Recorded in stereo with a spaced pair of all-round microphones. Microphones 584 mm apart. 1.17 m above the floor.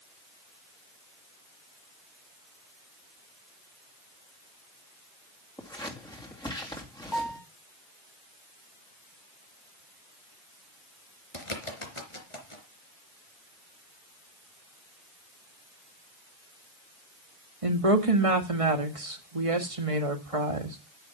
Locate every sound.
5.6 s scissors: 5° left (ahead or behind), 2.5 m
7.1 s a piano: 45° left (ahead or behind), 1.6 m
11.3 s a bird: 60° left (ahead or behind), 3 m
17.6 s a woman speaking: 65° right (ahead or behind), 1.8 m